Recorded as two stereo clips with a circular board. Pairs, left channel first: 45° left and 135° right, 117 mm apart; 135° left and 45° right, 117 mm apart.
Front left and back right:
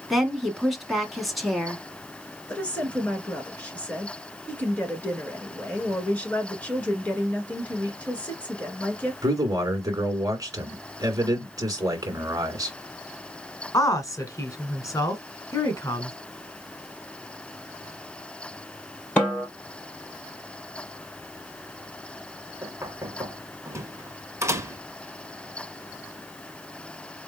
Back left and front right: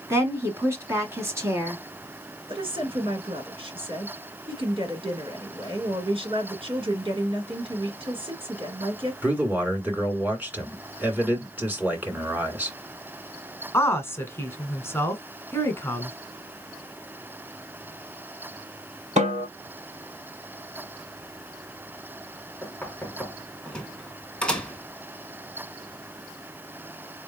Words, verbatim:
Then he pushed back his chair. "Let us send for my brother," she said. "He can get a dinner anyway, or we shall have the children getting nothing to eat till six again, like yesterday." Through the water, the girl watched him, evident dislike in her eyes. "Ah," said he to himself, "here he comes."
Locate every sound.
0.1 s a woman speaking: 50° right, 1.6 m
2.5 s a woman speaking: 30° right, 2 m
9.2 s a man speaking: 105° right, 1.7 m
13.7 s a woman speaking: 80° left, 1.4 m
19.2 s a snare drum: 35° right, 3.5 m
22.6 s knocking: 155° right, 1.2 m